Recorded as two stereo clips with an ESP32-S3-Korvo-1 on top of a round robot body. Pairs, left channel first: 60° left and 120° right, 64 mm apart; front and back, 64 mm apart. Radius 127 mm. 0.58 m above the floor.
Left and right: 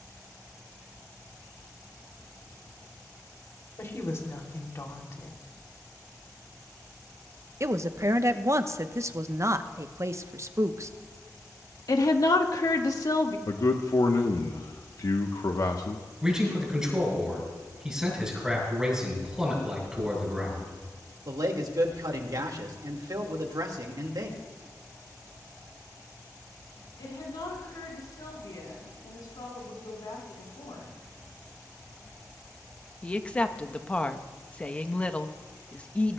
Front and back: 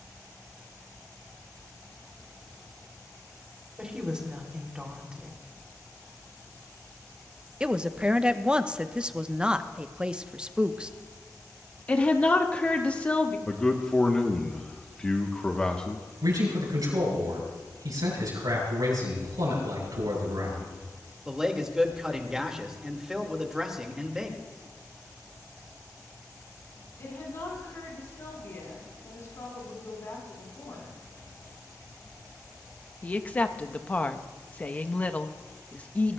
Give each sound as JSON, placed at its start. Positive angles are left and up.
{"t": 3.8, "sound": "a woman speaking", "azimuth_deg": 105, "distance_m": 3.0}
{"t": 7.6, "sound": "a woman speaking", "azimuth_deg": -110, "distance_m": 0.9}
{"t": 11.9, "sound": "a woman speaking", "azimuth_deg": 65, "distance_m": 1.7}
{"t": 13.5, "sound": "a man speaking", "azimuth_deg": 75, "distance_m": 1.1}
{"t": 16.2, "sound": "a man speaking", "azimuth_deg": 160, "distance_m": 7.5}
{"t": 21.2, "sound": "a man speaking", "azimuth_deg": -100, "distance_m": 1.9}
{"t": 27.0, "sound": "a woman speaking", "azimuth_deg": 45, "distance_m": 6.5}
{"t": 33.0, "sound": "a woman speaking", "azimuth_deg": 20, "distance_m": 0.9}